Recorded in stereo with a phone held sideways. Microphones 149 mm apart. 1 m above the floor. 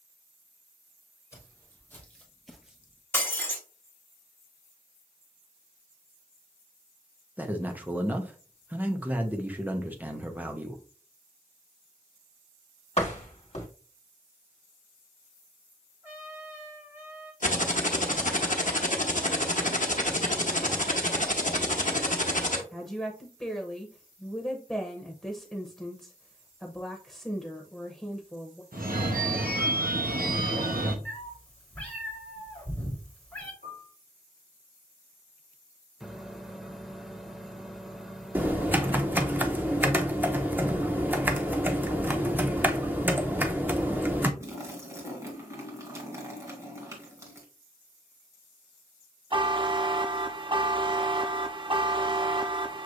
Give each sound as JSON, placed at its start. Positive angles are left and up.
{"t": 1.3, "sound": "footsteps", "side_deg": 20, "distance_m": 2.0}
{"t": 3.1, "sound": "breaking glass", "side_deg": 15, "distance_m": 1.4}
{"t": 7.4, "sound": "a man speaking", "side_deg": -10, "distance_m": 0.8}
{"t": 13.0, "sound": "a door slam", "side_deg": 45, "distance_m": 1.4}
{"t": 16.0, "sound": "a trumpet", "side_deg": -15, "distance_m": 1.5}
{"t": 17.4, "sound": "typing on a keyboard", "side_deg": 60, "distance_m": 0.9}
{"t": 22.7, "sound": "a woman speaking", "side_deg": 5, "distance_m": 0.7}
{"t": 28.7, "sound": "a phone ringing", "side_deg": -75, "distance_m": 0.8}
{"t": 31.1, "sound": "a cat meowing", "side_deg": 10, "distance_m": 1.8}
{"t": 33.6, "sound": "a piano", "side_deg": -75, "distance_m": 2.0}
{"t": 36.0, "sound": "a microwave", "side_deg": 0, "distance_m": 0.7}
{"t": 38.4, "sound": "typing on a keyboard", "side_deg": -10, "distance_m": 0.6}
{"t": 44.4, "sound": "a splash", "side_deg": -20, "distance_m": 2.0}
{"t": 49.3, "sound": "a buzzer", "side_deg": -35, "distance_m": 0.6}